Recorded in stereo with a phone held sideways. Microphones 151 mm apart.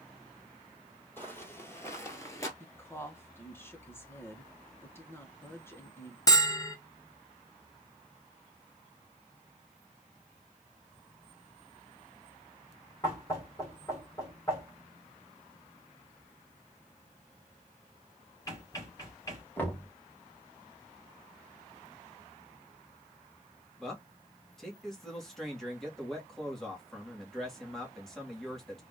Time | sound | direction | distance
1.2 | footsteps | 15° left (ahead or behind) | 2.5 m
2.6 | a woman speaking | 15° left (ahead or behind) | 1.4 m
6.3 | a bell | 25° left (ahead or behind) | 0.6 m
13.0 | knocking | 25° left (ahead or behind) | 2.5 m
19.6 | knocking | 15° left (ahead or behind) | 2 m
23.8 | a man speaking | centre (ahead or behind) | 2 m